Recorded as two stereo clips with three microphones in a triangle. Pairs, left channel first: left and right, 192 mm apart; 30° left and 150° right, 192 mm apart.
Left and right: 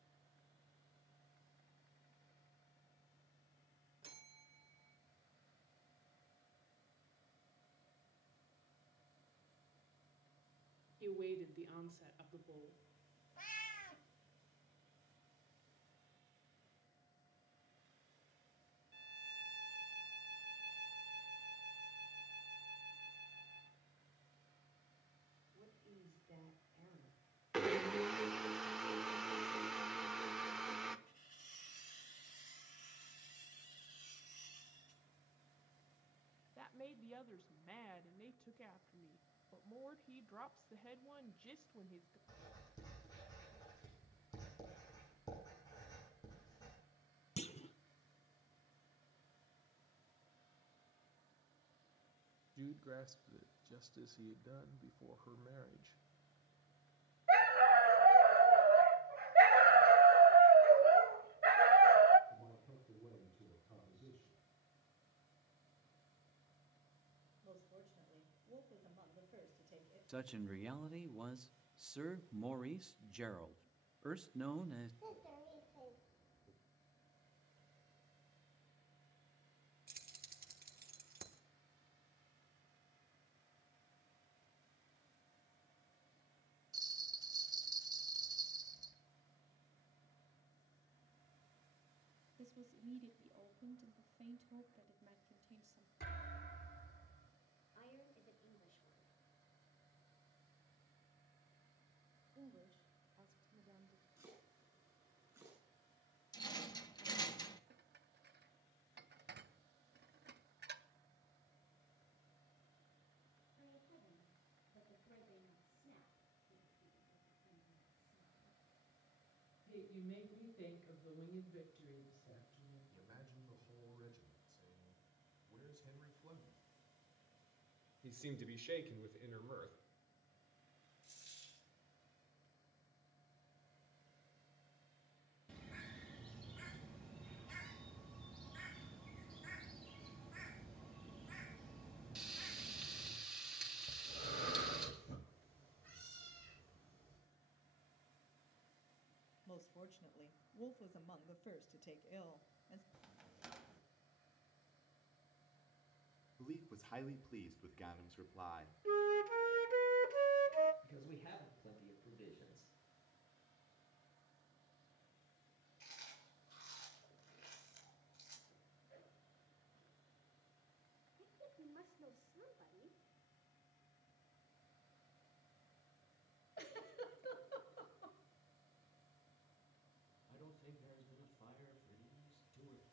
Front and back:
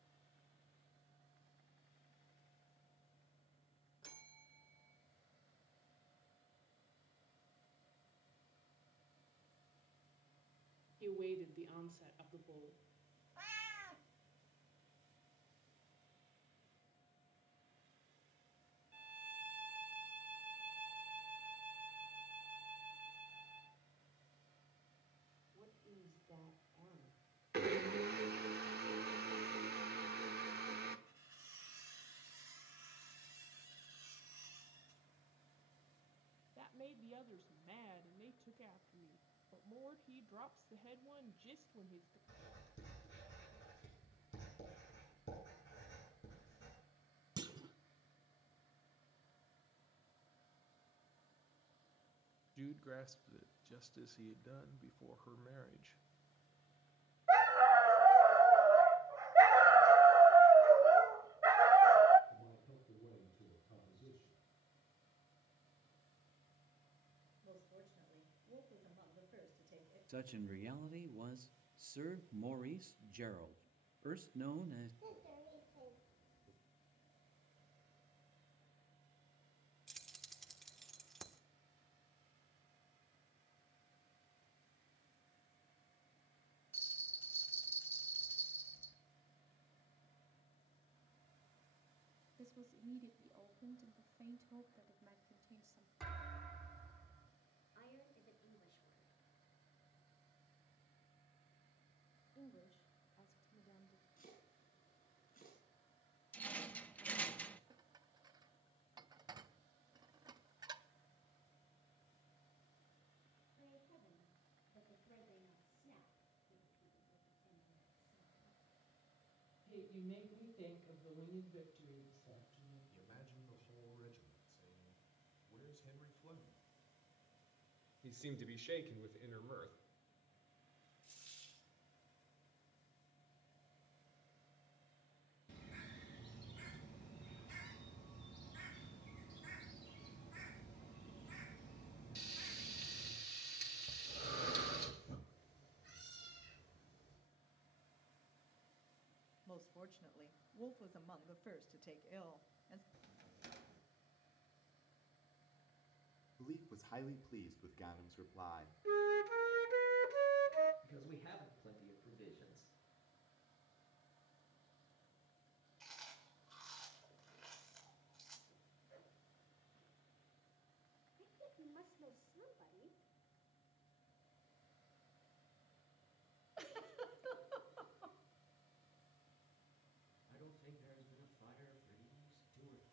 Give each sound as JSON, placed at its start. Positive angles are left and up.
{"t": 4.0, "sound": "a bell", "azimuth_deg": -35, "distance_m": 3.0}
{"t": 11.0, "sound": "a woman speaking", "azimuth_deg": -115, "distance_m": 2.0}
{"t": 13.4, "sound": "a cat meowing", "azimuth_deg": 135, "distance_m": 1.0}
{"t": 18.9, "sound": "a violin", "azimuth_deg": -70, "distance_m": 0.7}
{"t": 25.5, "sound": "a woman speaking", "azimuth_deg": -85, "distance_m": 2.5}
{"t": 27.5, "sound": "a blender", "azimuth_deg": 180, "distance_m": 1.0}
{"t": 31.1, "sound": "cutlery clinking", "azimuth_deg": 135, "distance_m": 9.5}
{"t": 36.6, "sound": "a woman speaking", "azimuth_deg": 175, "distance_m": 0.8}
{"t": 42.3, "sound": "writing", "azimuth_deg": 20, "distance_m": 8.5}
{"t": 47.4, "sound": "a clunk", "azimuth_deg": 145, "distance_m": 0.5}
{"t": 52.6, "sound": "a man speaking", "azimuth_deg": -55, "distance_m": 0.6}
{"t": 57.3, "sound": "a dog barking", "azimuth_deg": -80, "distance_m": 0.6}
{"t": 62.3, "sound": "a man speaking", "azimuth_deg": 5, "distance_m": 8.5}
{"t": 67.4, "sound": "a woman speaking", "azimuth_deg": -140, "distance_m": 3.0}
{"t": 70.1, "sound": "a man speaking", "azimuth_deg": -175, "distance_m": 0.8}
{"t": 75.0, "sound": "a child speaking", "azimuth_deg": 180, "distance_m": 1.6}
{"t": 79.9, "sound": "keys jangling", "azimuth_deg": -60, "distance_m": 1.2}
{"t": 86.7, "sound": "a bell", "azimuth_deg": -40, "distance_m": 0.8}
{"t": 92.4, "sound": "a woman speaking", "azimuth_deg": -85, "distance_m": 1.2}
{"t": 96.0, "sound": "a thud", "azimuth_deg": 120, "distance_m": 8.0}
{"t": 97.8, "sound": "a woman speaking", "azimuth_deg": 45, "distance_m": 3.0}
{"t": 102.3, "sound": "a woman speaking", "azimuth_deg": -25, "distance_m": 1.8}
{"t": 104.2, "sound": "chopping", "azimuth_deg": -15, "distance_m": 9.5}
{"t": 106.3, "sound": "a rattle", "azimuth_deg": 95, "distance_m": 0.7}
{"t": 107.7, "sound": "dishes clattering", "azimuth_deg": -80, "distance_m": 0.6}
{"t": 113.6, "sound": "a woman speaking", "azimuth_deg": 65, "distance_m": 6.0}
{"t": 119.7, "sound": "a woman speaking", "azimuth_deg": 85, "distance_m": 3.0}
{"t": 122.9, "sound": "a man speaking", "azimuth_deg": -25, "distance_m": 3.0}
{"t": 128.0, "sound": "a man speaking", "azimuth_deg": -125, "distance_m": 1.8}
{"t": 131.0, "sound": "a dropped coin", "azimuth_deg": 115, "distance_m": 7.5}
{"t": 135.5, "sound": "a bird", "azimuth_deg": 5, "distance_m": 4.0}
{"t": 142.2, "sound": "frying", "azimuth_deg": -5, "distance_m": 3.5}
{"t": 143.9, "sound": "breathing", "azimuth_deg": 60, "distance_m": 2.5}
{"t": 145.3, "sound": "a cat meowing", "azimuth_deg": 10, "distance_m": 9.5}
{"t": 149.5, "sound": "a woman speaking", "azimuth_deg": 110, "distance_m": 0.9}
{"t": 152.9, "sound": "a crack", "azimuth_deg": -175, "distance_m": 1.6}
{"t": 156.4, "sound": "a man speaking", "azimuth_deg": 15, "distance_m": 1.1}
{"t": 158.8, "sound": "a flute", "azimuth_deg": -130, "distance_m": 0.7}
{"t": 160.8, "sound": "a man speaking", "azimuth_deg": 50, "distance_m": 8.5}
{"t": 165.8, "sound": "chewing", "azimuth_deg": 115, "distance_m": 4.0}
{"t": 168.5, "sound": "a zipper", "azimuth_deg": 55, "distance_m": 6.5}
{"t": 171.2, "sound": "a woman speaking", "azimuth_deg": -110, "distance_m": 2.5}
{"t": 176.6, "sound": "a giggle", "azimuth_deg": 125, "distance_m": 1.6}
{"t": 180.3, "sound": "a man speaking", "azimuth_deg": 35, "distance_m": 4.5}